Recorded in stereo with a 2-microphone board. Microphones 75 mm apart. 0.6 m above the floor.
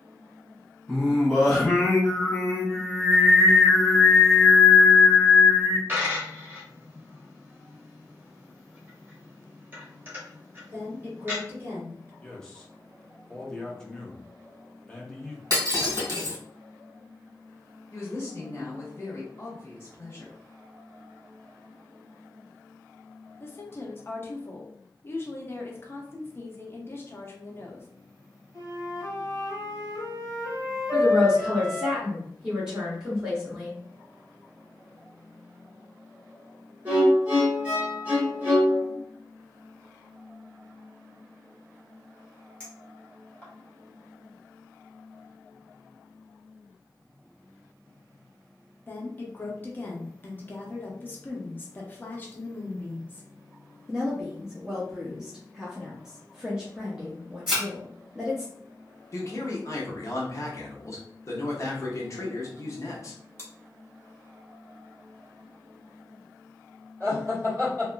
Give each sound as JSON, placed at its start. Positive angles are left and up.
{"t": 0.9, "sound": "singing", "side_deg": 5, "distance_m": 1.0}
{"t": 5.9, "sound": "a dropped coin", "side_deg": -25, "distance_m": 0.9}
{"t": 10.7, "sound": "a woman speaking", "side_deg": -30, "distance_m": 1.6}
{"t": 12.2, "sound": "a man speaking", "side_deg": 10, "distance_m": 0.7}
{"t": 15.5, "sound": "breaking glass", "side_deg": -45, "distance_m": 1.9}
{"t": 17.9, "sound": "a woman speaking", "side_deg": 30, "distance_m": 1.0}
{"t": 23.4, "sound": "a woman speaking", "side_deg": 30, "distance_m": 0.6}
{"t": 28.5, "sound": "a flute", "side_deg": 45, "distance_m": 1.2}
{"t": 30.9, "sound": "a woman speaking", "side_deg": -5, "distance_m": 1.6}
{"t": 36.9, "sound": "a violin", "side_deg": -25, "distance_m": 1.7}
{"t": 42.6, "sound": "a clink", "side_deg": 15, "distance_m": 1.3}
{"t": 48.9, "sound": "a woman speaking", "side_deg": 25, "distance_m": 0.6}
{"t": 53.9, "sound": "a woman speaking", "side_deg": -5, "distance_m": 0.7}
{"t": 57.5, "sound": "a thud", "side_deg": -5, "distance_m": 1.9}
{"t": 59.1, "sound": "a man speaking", "side_deg": 40, "distance_m": 0.9}
{"t": 63.4, "sound": "chewing", "side_deg": 35, "distance_m": 0.9}
{"t": 67.0, "sound": "laughter", "side_deg": -25, "distance_m": 1.7}